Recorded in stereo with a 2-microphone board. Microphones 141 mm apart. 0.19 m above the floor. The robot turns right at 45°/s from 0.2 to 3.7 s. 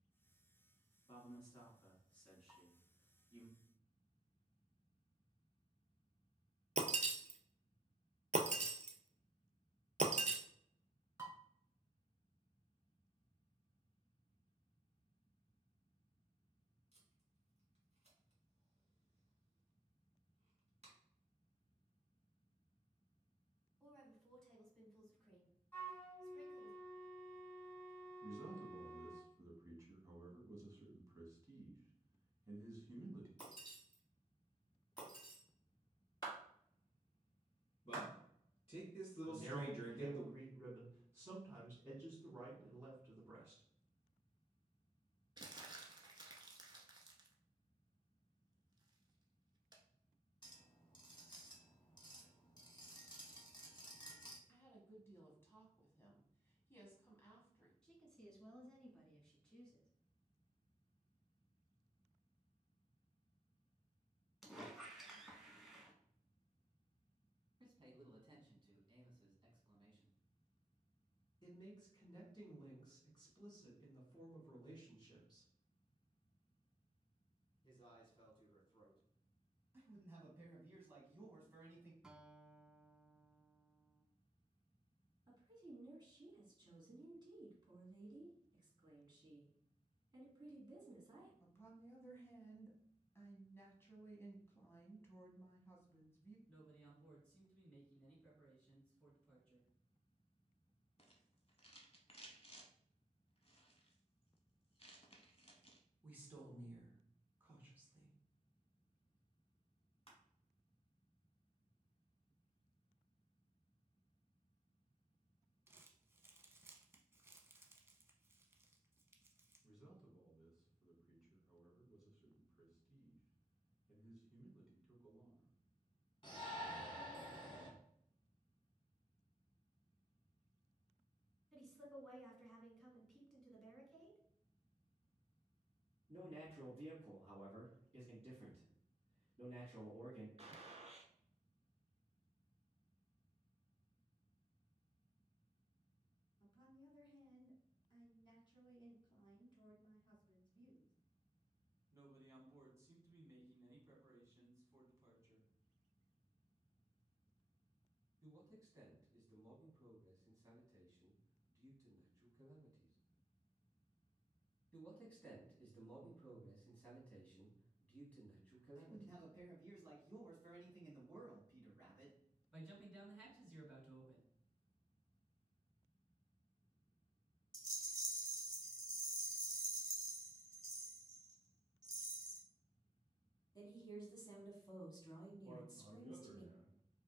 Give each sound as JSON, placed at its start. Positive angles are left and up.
{"t": 1.1, "sound": "a man speaking", "azimuth_deg": 120, "distance_m": 1.7}
{"t": 2.5, "sound": "dishes clattering", "side_deg": -25, "distance_m": 1.4}
{"t": 6.8, "sound": "breaking glass", "side_deg": -55, "distance_m": 0.5}
{"t": 11.2, "sound": "dishes clattering", "side_deg": -20, "distance_m": 1.4}
{"t": 16.9, "sound": "tape being pulled", "side_deg": -50, "distance_m": 1.9}
{"t": 23.8, "sound": "a woman speaking", "side_deg": 5, "distance_m": 1.5}
{"t": 25.7, "sound": "a flute", "side_deg": 15, "distance_m": 0.9}
{"t": 28.2, "sound": "a man speaking", "side_deg": -25, "distance_m": 1.1}
{"t": 33.4, "sound": "breaking glass", "side_deg": 10, "distance_m": 2.0}
{"t": 36.2, "sound": "a clap", "side_deg": 30, "distance_m": 2.0}
{"t": 37.9, "sound": "a man speaking", "side_deg": 40, "distance_m": 1.9}
{"t": 39.3, "sound": "a man speaking", "side_deg": -15, "distance_m": 1.3}
{"t": 45.4, "sound": "crumpling", "side_deg": -30, "distance_m": 0.7}
{"t": 50.4, "sound": "a clink", "side_deg": 30, "distance_m": 0.6}
{"t": 54.5, "sound": "a woman speaking", "side_deg": 15, "distance_m": 1.1}
{"t": 57.8, "sound": "a woman speaking", "side_deg": 5, "distance_m": 1.4}
{"t": 64.4, "sound": "a squeak", "side_deg": 0, "distance_m": 1.0}
{"t": 67.6, "sound": "a man speaking", "side_deg": -35, "distance_m": 1.2}
{"t": 71.4, "sound": "a man speaking", "side_deg": 30, "distance_m": 1.8}
{"t": 77.6, "sound": "a man speaking", "side_deg": 35, "distance_m": 1.4}
{"t": 79.7, "sound": "a man speaking", "side_deg": -15, "distance_m": 1.4}
{"t": 82.0, "sound": "a guitar", "side_deg": -5, "distance_m": 0.5}
{"t": 85.3, "sound": "a woman speaking", "side_deg": -30, "distance_m": 1.8}
{"t": 91.4, "sound": "a woman speaking", "side_deg": 15, "distance_m": 1.0}
{"t": 96.5, "sound": "a man speaking", "side_deg": 5, "distance_m": 2.0}
{"t": 101.0, "sound": "a rattle", "side_deg": 40, "distance_m": 0.6}
{"t": 106.0, "sound": "a woman speaking", "side_deg": -15, "distance_m": 1.5}
{"t": 110.1, "sound": "crushing", "side_deg": 45, "distance_m": 1.3}
{"t": 115.7, "sound": "crumpling", "side_deg": -15, "distance_m": 0.5}
{"t": 119.6, "sound": "a man speaking", "side_deg": 0, "distance_m": 1.8}
{"t": 126.2, "sound": "a shout", "side_deg": 35, "distance_m": 1.4}
{"t": 131.5, "sound": "a woman speaking", "side_deg": 0, "distance_m": 1.8}
{"t": 136.1, "sound": "a man speaking", "side_deg": -45, "distance_m": 2.0}
{"t": 140.4, "sound": "a gunshot", "side_deg": -45, "distance_m": 0.6}
{"t": 146.4, "sound": "a woman speaking", "side_deg": 35, "distance_m": 1.6}
{"t": 151.9, "sound": "a man speaking", "side_deg": -20, "distance_m": 1.4}
{"t": 158.2, "sound": "a man speaking", "side_deg": -25, "distance_m": 1.4}
{"t": 164.7, "sound": "a man speaking", "side_deg": 10, "distance_m": 1.6}
{"t": 168.8, "sound": "a man speaking", "side_deg": -30, "distance_m": 2.0}
{"t": 172.5, "sound": "a man speaking", "side_deg": 0, "distance_m": 2.0}
{"t": 177.5, "sound": "a rattle", "side_deg": 70, "distance_m": 1.0}
{"t": 183.6, "sound": "a woman speaking", "side_deg": 25, "distance_m": 1.1}
{"t": 185.4, "sound": "a man speaking", "side_deg": -45, "distance_m": 1.6}